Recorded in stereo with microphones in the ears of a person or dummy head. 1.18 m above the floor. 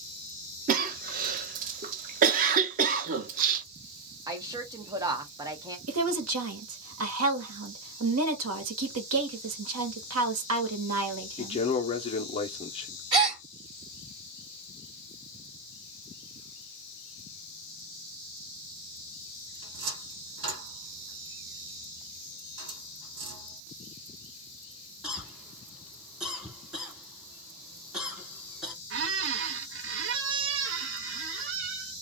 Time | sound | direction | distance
0.7 | a cough | 45° right (ahead or behind) | 0.6 m
4.3 | a woman speaking | 15° right (ahead or behind) | 0.9 m
5.9 | a woman speaking | 80° right | 1.2 m
11.4 | a man speaking | 35° left (ahead or behind) | 0.7 m
13.1 | a gasp | 30° right (ahead or behind) | 1.0 m
19.6 | a cupboard door | 75° right (ahead or behind) | 1.5 m
25.0 | a cough | 5° right (ahead or behind) | 0.8 m
28.9 | a squeak | 70° right (ahead or behind) | 0.5 m